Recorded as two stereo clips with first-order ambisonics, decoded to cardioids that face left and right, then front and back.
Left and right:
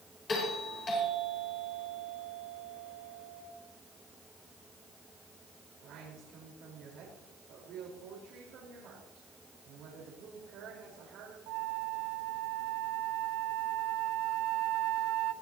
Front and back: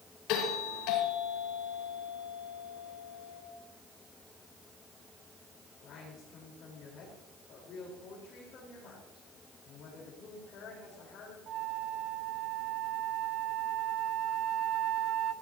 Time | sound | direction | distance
0.3 | a doorbell | 25° left | 5 m
5.8 | a woman speaking | 50° right | 4 m
11.5 | a flute | 120° right | 0.6 m